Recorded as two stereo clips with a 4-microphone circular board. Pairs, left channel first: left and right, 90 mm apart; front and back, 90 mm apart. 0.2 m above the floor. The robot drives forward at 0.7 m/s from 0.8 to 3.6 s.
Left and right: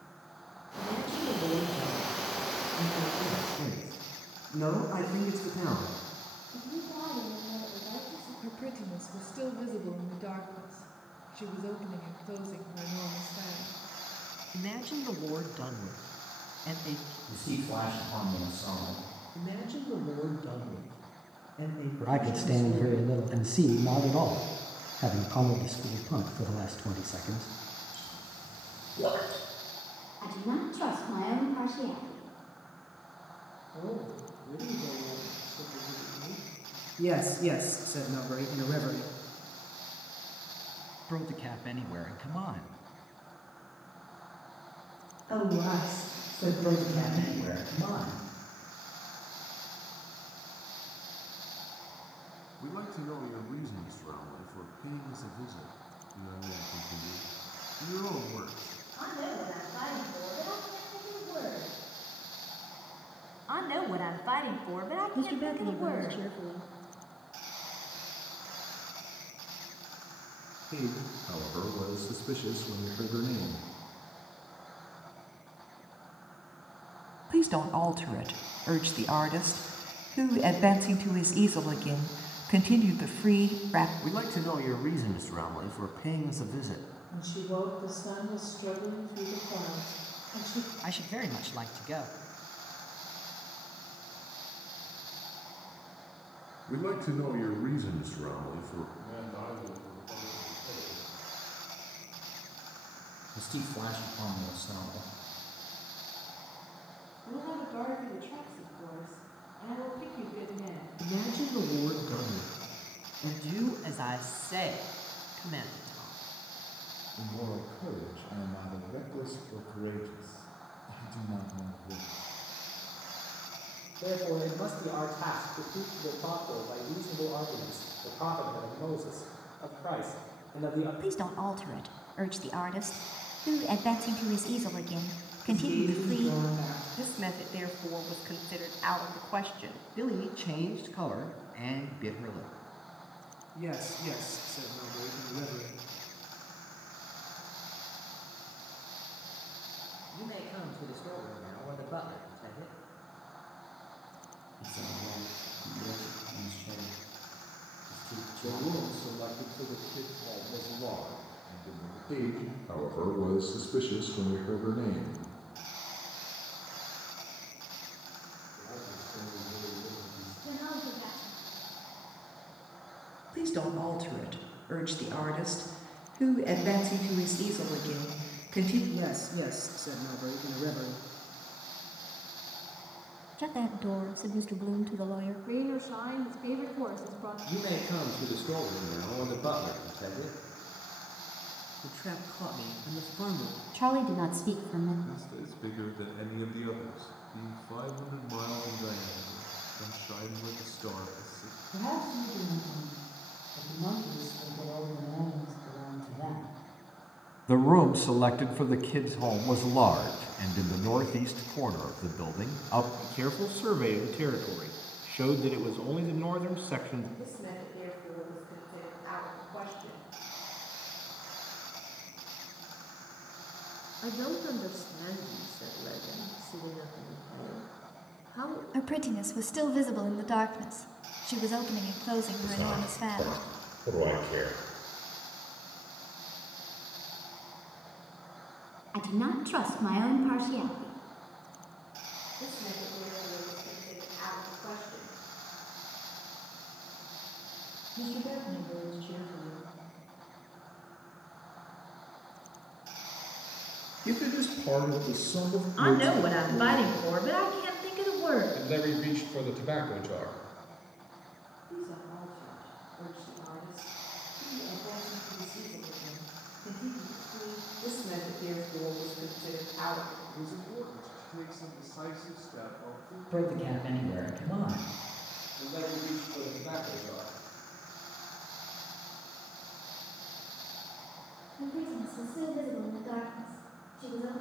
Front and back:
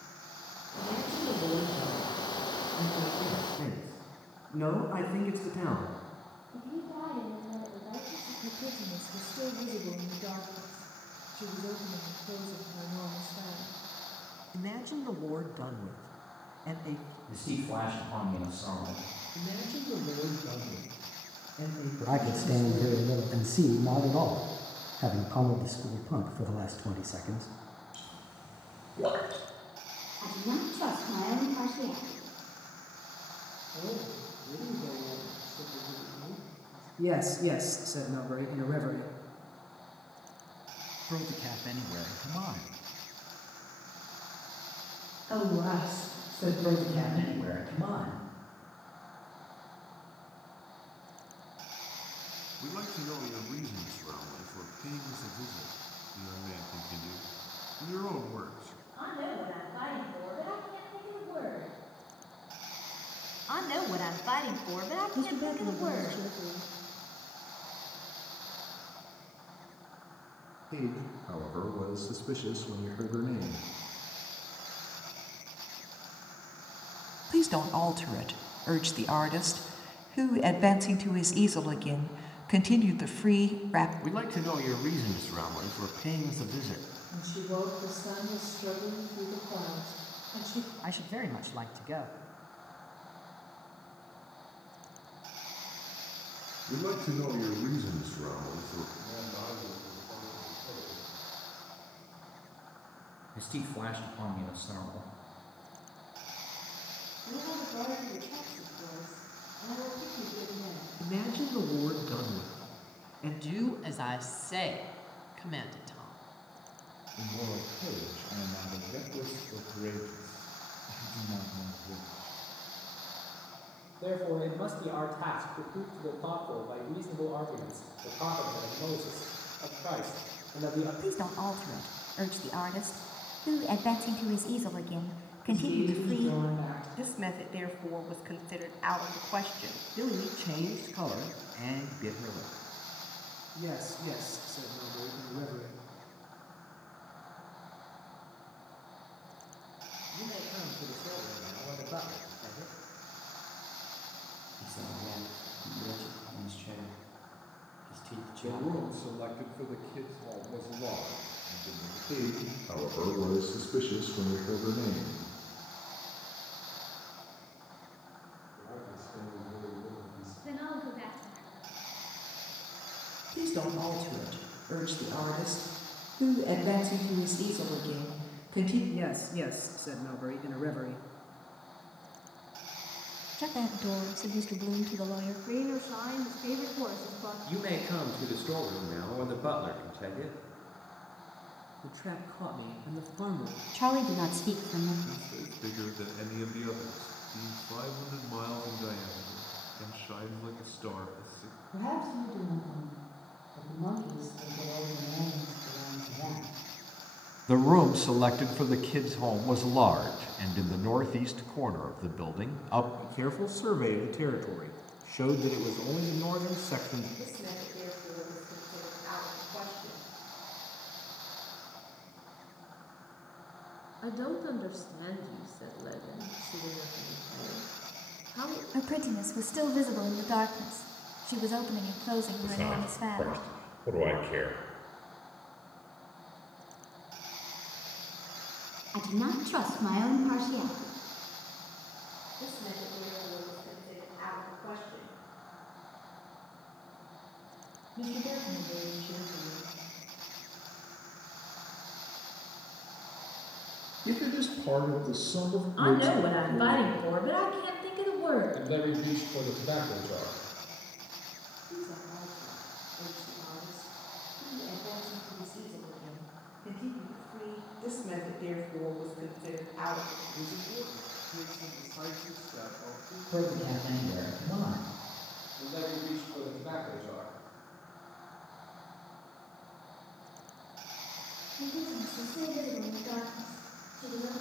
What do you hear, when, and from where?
0.8 s a man speaking: 70° left, 6.5 m; by 3.1 s 85° left, 6.5 m
3.2 s a man speaking: 50° left, 2 m; by 6.0 s 60° left, 2 m
6.5 s a woman speaking: 130° left, 5 m
8.4 s a woman speaking: 170° left, 3 m
14.5 s a man speaking: 165° right, 1.2 m
17.3 s a man speaking: 100° left, 8 m
19.4 s a man speaking: 45° left, 4 m
22.0 s a man speaking: 160° right, 1.2 m
27.9 s a pop: 100° left, 5 m
30.2 s a woman speaking: 145° left, 7.5 m
33.7 s a woman speaking: 85° left, 4.5 m
37.0 s a man speaking: 150° left, 2 m
41.1 s a man speaking: 160° left, 1.1 m
45.3 s a woman speaking: 105° left, 8.5 m
46.6 s a man speaking: 100° left, 6 m
52.6 s a man speaking: 90° left, 1.8 m
59.0 s a woman speaking: 135° left, 7 m
63.5 s a woman speaking: 50° right, 1.6 m
65.2 s a woman speaking: 160° left, 2 m
70.7 s a man speaking: 145° right, 2 m
77.3 s a woman speaking: 90° right, 1.0 m
84.0 s a man speaking: 70° left, 1.4 m
87.1 s a woman speaking: 135° left, 4.5 m
90.8 s a man speaking: 170° right, 1.2 m
96.7 s a man speaking: 145° left, 3.5 m
99.0 s a man speaking: 150° left, 9 m
103.3 s a man speaking: 70° left, 3 m
107.3 s a woman speaking: 25° left, 6 m
111.0 s a man speaking: 70° left, 2 m
113.4 s a woman speaking: 85° right, 1.5 m
117.2 s a man speaking: 75° left, 3.5 m
124.0 s a man speaking: 140° left, 5 m
131.0 s a woman speaking: 15° left, 1.0 m
135.5 s a woman speaking: 25° left, 4.5 m
137.0 s a woman speaking: 135° right, 1.2 m
140.0 s a man speaking: 150° left, 1.1 m
143.6 s a man speaking: 170° left, 2 m
150.1 s a man speaking: 140° left, 3.5 m
154.6 s a man speaking: 90° left, 5 m
158.4 s a man speaking: 120° left, 3.5 m
162.1 s a man speaking: 80° left, 5 m
168.6 s a man speaking: 50° left, 9 m
170.4 s a woman speaking: 100° left, 3.5 m
173.3 s a woman speaking: 170° left, 3.5 m
178.9 s a man speaking: 65° right, 1.8 m
183.4 s a woman speaking: 110° right, 1.0 m
185.5 s a woman speaking: 130° right, 2 m
187.5 s a man speaking: 115° left, 3 m
191.8 s a man speaking: 150° left, 2 m
193.7 s a woman speaking: 85° right, 1.1 m
195.1 s a man speaking: 65° left, 2.5 m
201.7 s a woman speaking: 45° left, 5.5 m
207.5 s a man speaking: 115° left, 1.0 m
213.0 s a man speaking: 30° right, 1.3 m
217.2 s a woman speaking: 120° left, 4.5 m
224.0 s a woman speaking: 45° left, 1.8 m
228.7 s a woman speaking: 175° left, 1.1 m
232.4 s a man speaking: 115° right, 4 m
238.9 s a woman speaking: 145° right, 2.5 m
242.4 s a woman speaking: 45° left, 7.5 m
248.0 s a woman speaking: 80° left, 6.5 m
254.1 s a man speaking: 145° left, 3 m
255.8 s a woman speaking: 20° left, 3 m
258.6 s a man speaking: 10° left, 3.5 m
261.7 s a woman speaking: 105° left, 5.5 m
267.8 s a woman speaking: 85° left, 6.5 m
270.3 s a man speaking: 135° left, 7.5 m
273.3 s a man speaking: 175° left, 5 m
275.6 s a man speaking: 90° left, 9 m
281.6 s a woman speaking: 60° left, 9.5 m